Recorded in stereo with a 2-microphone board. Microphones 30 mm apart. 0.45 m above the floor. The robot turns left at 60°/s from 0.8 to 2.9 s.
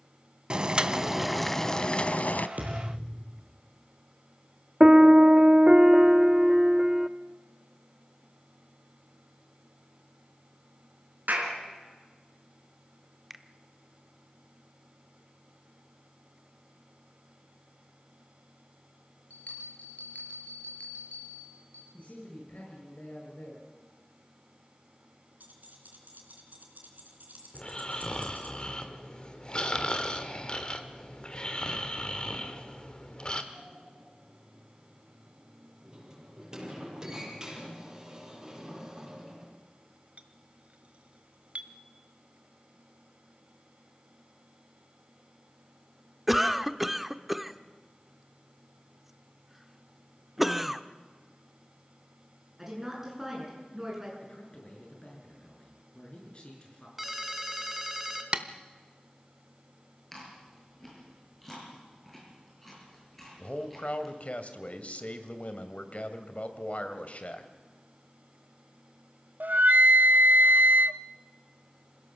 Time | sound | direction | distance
0.5 | boiling | 145° right | 0.6 m
2.6 | a thud | 70° right (ahead or behind) | 4.5 m
4.8 | a piano | 20° right (ahead or behind) | 0.6 m
11.3 | a clap | 65° right (ahead or behind) | 4 m
13.3 | a finger snap | centre (ahead or behind) | 1.0 m
19.3 | a bell | 65° left (ahead or behind) | 6 m
21.9 | a man speaking | 55° left (ahead or behind) | 6.5 m
25.4 | keys jangling | 75° right (ahead or behind) | 4 m
27.5 | snoring | 35° left (ahead or behind) | 1.6 m
33.5 | a sliding door | 20° right (ahead or behind) | 5.5 m
40.2 | a clink | 50° right (ahead or behind) | 1.2 m
46.3 | a cough | centre (ahead or behind) | 0.8 m
52.6 | a woman speaking | 15° right (ahead or behind) | 7 m
54.2 | a man speaking | 35° left (ahead or behind) | 5.5 m
57.0 | a ringtone | 5° right (ahead or behind) | 2 m
58.3 | tapping | 30° right (ahead or behind) | 1.1 m
60.1 | chewing | 5° left (ahead or behind) | 6.5 m
63.4 | a man speaking | 50° left (ahead or behind) | 2.0 m
69.4 | a flute | 75° right (ahead or behind) | 0.5 m